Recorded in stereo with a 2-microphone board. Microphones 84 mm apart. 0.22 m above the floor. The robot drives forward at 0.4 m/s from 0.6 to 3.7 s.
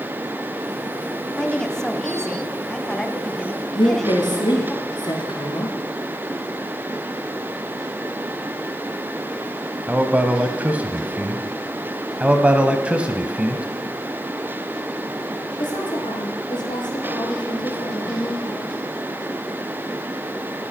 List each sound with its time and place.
1.4 s a woman speaking: 10° left (ahead or behind), 1.2 m; by 4.8 s 5° left (ahead or behind), 1.8 m
3.8 s a woman speaking: 55° left (ahead or behind), 3.5 m
9.9 s a man speaking: 20° right (ahead or behind), 1.4 m
12.2 s a man speaking: 15° right (ahead or behind), 1.5 m
15.6 s a woman speaking: 60° left (ahead or behind), 4 m